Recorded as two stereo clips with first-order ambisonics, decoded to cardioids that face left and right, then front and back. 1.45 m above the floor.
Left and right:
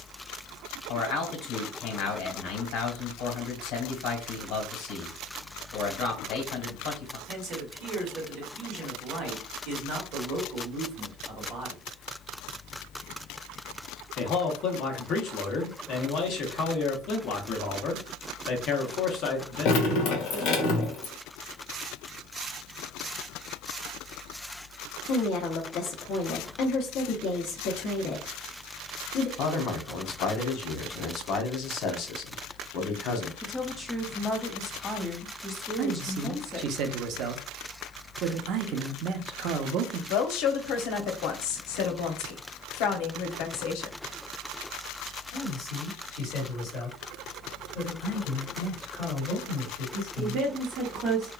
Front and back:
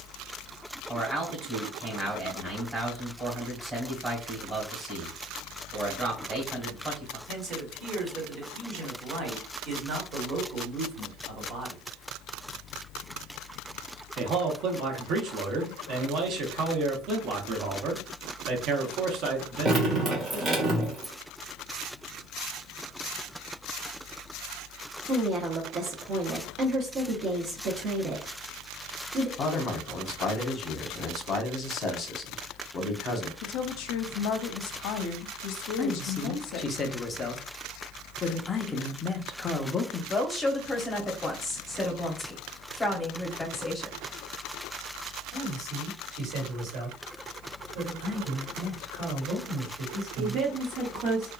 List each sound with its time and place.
0.9 s a man speaking: 105° left, 1.5 m
7.3 s a man speaking: 135° right, 1.2 m
14.2 s a man speaking: 135° left, 0.8 m
19.6 s dripping: 115° left, 1.3 m
25.1 s a woman speaking: 130° left, 0.7 m
29.4 s a man speaking: 55° left, 0.7 m
33.4 s a woman speaking: 5° left, 0.6 m
35.8 s a man speaking: 70° right, 0.5 m
40.1 s a woman speaking: 80° left, 0.7 m
45.3 s a man speaking: 150° left, 1.7 m
50.2 s a woman speaking: 140° right, 0.9 m